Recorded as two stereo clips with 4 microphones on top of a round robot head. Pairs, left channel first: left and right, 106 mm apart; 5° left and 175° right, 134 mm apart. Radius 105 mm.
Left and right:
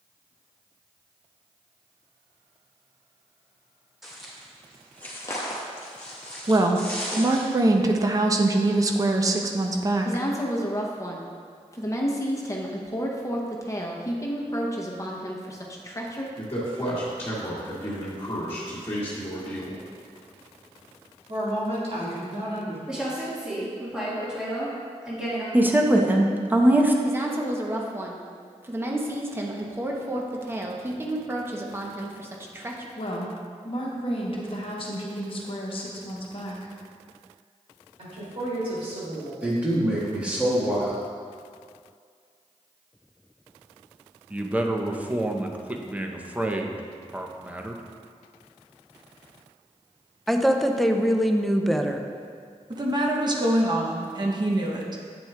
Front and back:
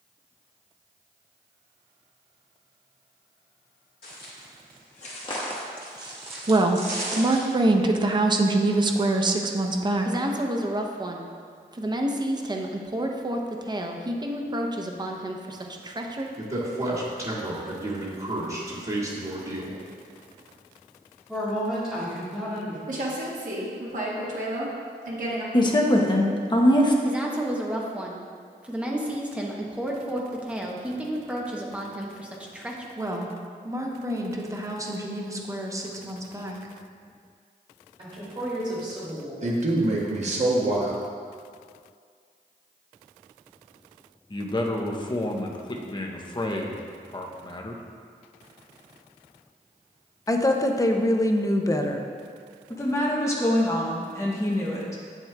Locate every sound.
4.0 s footsteps: straight ahead, 2.5 m; by 7.5 s 155° left, 3 m
6.5 s a woman speaking: 135° right, 0.6 m
10.1 s a woman speaking: 140° left, 0.8 m
16.4 s a man speaking: 155° left, 1.7 m
21.3 s a woman speaking: 90° right, 2.0 m
22.9 s a woman speaking: 175° right, 1.7 m
25.5 s a woman speaking: 25° right, 0.9 m
27.1 s a woman speaking: 105° right, 0.8 m
33.0 s a woman speaking: 120° left, 1.0 m
38.0 s a woman speaking: 120° right, 2.5 m
39.4 s a man speaking: 165° right, 1.3 m
44.3 s a man speaking: 20° right, 0.7 m
50.3 s a woman speaking: straight ahead, 0.6 m
52.7 s a woman speaking: 55° right, 0.9 m